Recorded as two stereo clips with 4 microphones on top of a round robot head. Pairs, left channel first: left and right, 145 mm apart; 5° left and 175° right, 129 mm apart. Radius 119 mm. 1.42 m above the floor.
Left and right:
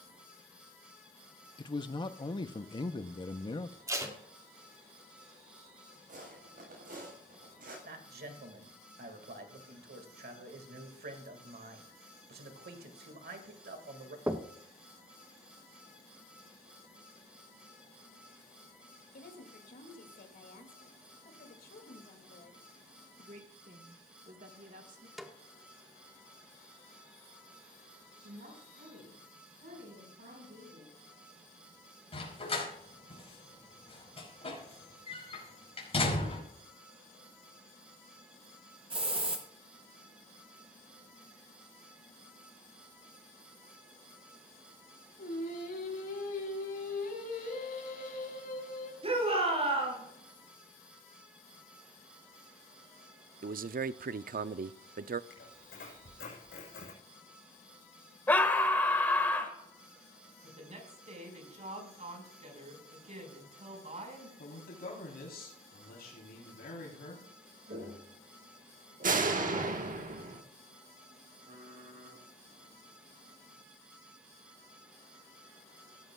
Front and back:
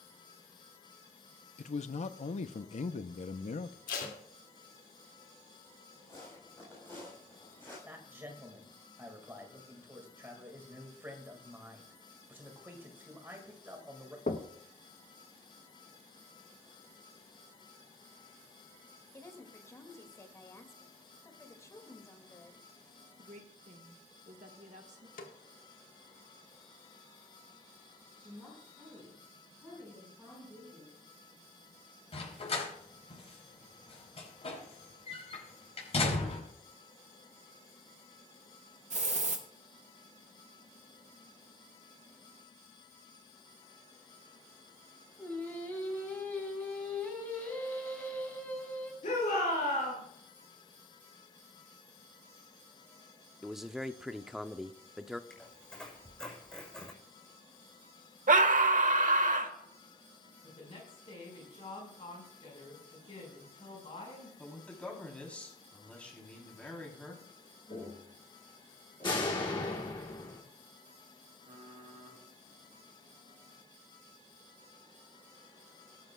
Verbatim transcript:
It was not only from England that a miracle. That gentleman, I replied, looking towards the traveller, is no friend of mine, but an acquaintance whom I picked up on the road. It isn't for Jonesy's sake I ask, but for the children's own good. The great thing was that he had absolutely... Not fully. Hurry is fine duty. It was a very pretty comedy, but Dirk... But the next day they jogged on together again until by... But with the governess, unless you mean to marry her.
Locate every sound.
1.6 s a man speaking: 30° left, 0.7 m
3.9 s tape being pulled: 20° right, 2.0 m
6.1 s footsteps: 70° right, 7.5 m; by 7.8 s 75° right, 8.5 m
7.8 s a man speaking: 100° right, 2 m
14.3 s knocking: 20° right, 0.7 m
19.1 s a woman speaking: 70° left, 2.5 m
23.2 s a woman speaking: 135° right, 1.5 m
25.2 s a snare drum: straight ahead, 1.2 m
28.1 s a woman speaking: 80° right, 5 m
32.1 s a dog barking: 45° left, 6 m
38.9 s a hiss: 145° right, 0.6 m
45.2 s singing: 75° left, 5.5 m
49.0 s a shout: 40° right, 9 m
53.4 s a man speaking: 90° right, 0.6 m
55.3 s a squeak: 85° left, 6 m
58.3 s a scream: 170° left, 1.6 m
60.4 s a woman speaking: 50° right, 5 m
64.4 s a man speaking: 85° left, 3.5 m
67.7 s footsteps: 55° right, 6 m; by 69.3 s 65° right, 5.5 m
69.0 s a door slam: 60° right, 1.4 m
71.5 s typing on a keyboard: 130° right, 3.5 m